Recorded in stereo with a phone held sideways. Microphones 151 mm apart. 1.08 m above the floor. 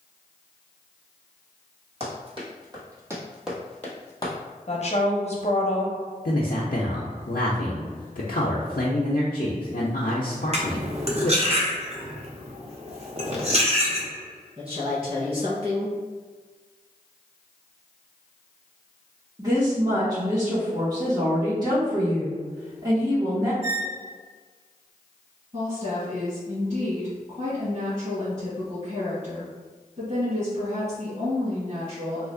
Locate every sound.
2.0 s running footsteps: 45° right (ahead or behind), 1.8 m; by 4.3 s 30° left (ahead or behind), 1.3 m
4.7 s a woman speaking: 45° left (ahead or behind), 0.7 m
6.2 s a man speaking: 70° left (ahead or behind), 0.6 m
10.5 s cutlery clinking: 40° right (ahead or behind), 0.7 m
14.6 s a woman speaking: 40° right (ahead or behind), 1.5 m
19.4 s a woman speaking: 30° right (ahead or behind), 1.2 m
23.6 s a squeak: 15° right (ahead or behind), 0.8 m
25.5 s a woman speaking: 45° right (ahead or behind), 1.5 m